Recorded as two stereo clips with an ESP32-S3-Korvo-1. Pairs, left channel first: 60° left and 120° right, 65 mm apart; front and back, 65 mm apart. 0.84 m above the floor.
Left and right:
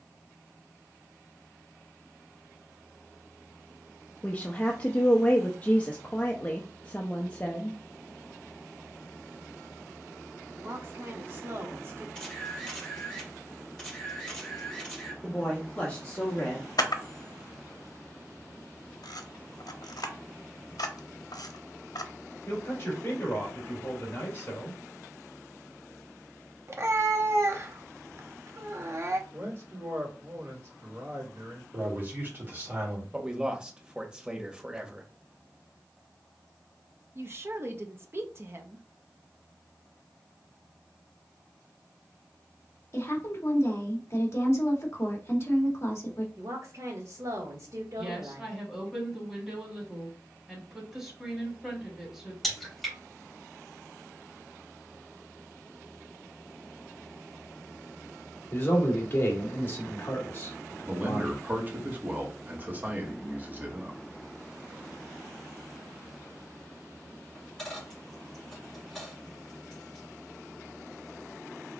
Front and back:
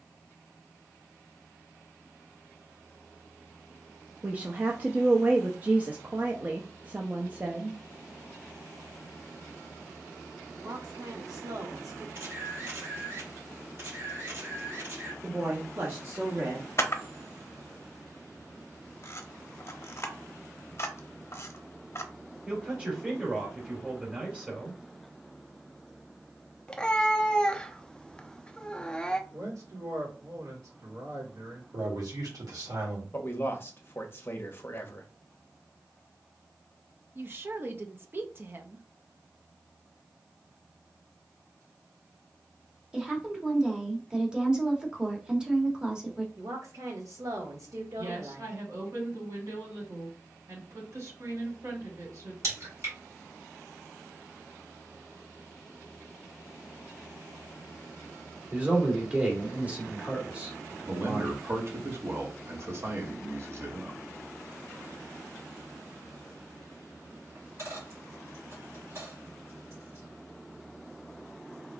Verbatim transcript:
"We shall have to do away with Jesus quietly," someone said. "Rocks landed slow and sticky." The boy flushed so red. "You'll cut your finger off if you hold the knife so." "Whence do our opponents derive their information?" "I was used to the silence, but we lost Fort Slater forever." "You surely didn't speak to him." It happened one day that a damsel of the court, entering the closet where he walks kind of slow and stooped over. "Yes, like I have opened the window a little and put the screen in front of it so..." It is only the gay and innocent and heartless. The lender parts with his wealth, and society uses it up.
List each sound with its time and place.
4.2 s a woman speaking: 125° left, 0.6 m
10.6 s a woman speaking: 170° right, 1.7 m
12.2 s a camera shutter: 140° left, 3 m
15.2 s a man speaking: 130° left, 1.3 m
16.8 s a camera shutter: 45° left, 0.6 m
22.4 s a man speaking: 110° left, 3 m
26.7 s a cat meowing: 75° right, 0.5 m
29.3 s a man speaking: 160° right, 2.5 m
31.7 s a man speaking: 175° right, 2.5 m
33.1 s a man speaking: 45° right, 1.0 m
37.1 s a woman speaking: 145° right, 0.7 m
42.9 s a woman speaking: 105° left, 1.5 m
46.4 s a woman speaking: 155° right, 2 m
48.0 s a woman speaking: 155° left, 3.5 m
52.4 s a crack: 150° left, 3.5 m
58.5 s a man speaking: 115° left, 1.8 m
60.9 s a man speaking: 170° right, 1.2 m
67.3 s a dropped coin: 140° left, 3.5 m